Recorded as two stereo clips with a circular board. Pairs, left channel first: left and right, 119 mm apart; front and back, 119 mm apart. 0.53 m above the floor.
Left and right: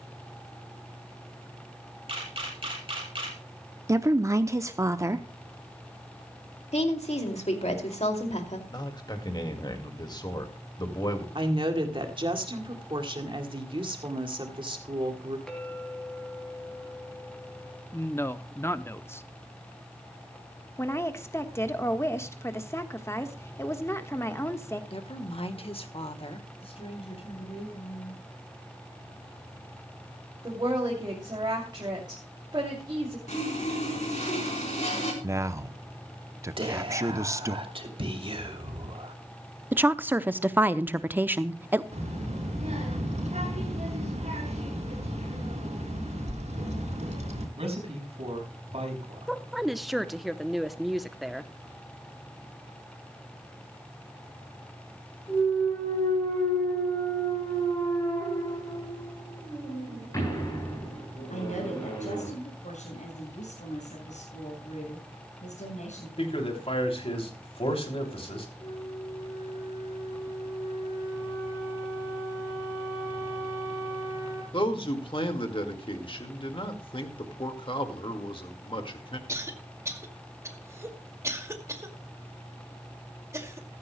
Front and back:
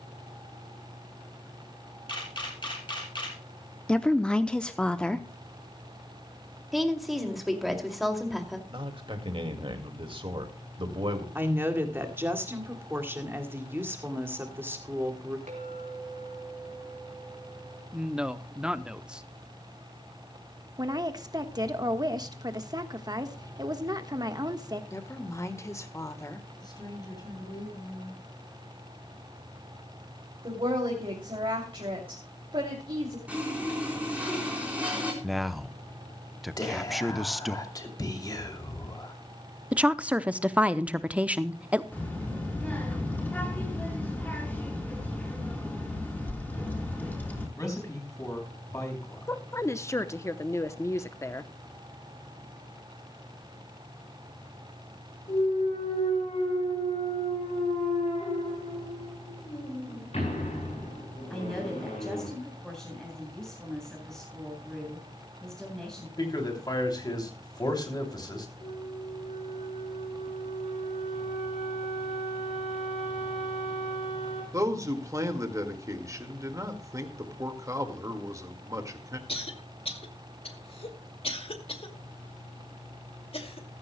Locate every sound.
2.1 s a camera shutter: 50° right, 4 m
3.9 s a woman speaking: 75° right, 0.6 m
6.7 s a woman speaking: 90° left, 2 m
8.7 s a man speaking: 140° left, 2 m
11.3 s a woman speaking: 115° right, 1.9 m
15.5 s a clink: 175° left, 3 m
17.9 s a man speaking: 110° left, 0.7 m
20.8 s a woman speaking: 145° left, 1.2 m
24.9 s a woman speaking: 60° left, 1.3 m
26.6 s a woman speaking: 55° left, 7 m
30.4 s a woman speaking: 140° right, 2.5 m
33.3 s sawing: 105° left, 4.5 m
35.2 s a man speaking: 95° right, 0.7 m
36.6 s whispering: 55° right, 2.5 m
39.7 s a woman speaking: 125° right, 0.6 m
41.9 s a child speaking: 75° right, 4.5 m
47.6 s a man speaking: 60° right, 5 m
49.3 s a woman speaking: 5° right, 0.8 m
55.3 s a clunk: 25° left, 8 m
61.3 s a woman speaking: 85° left, 8.5 m
66.2 s a man speaking: 55° left, 3 m
68.6 s a flute: 35° left, 6 m
74.5 s a man speaking: 125° left, 1.8 m
79.3 s a cough: 25° right, 2 m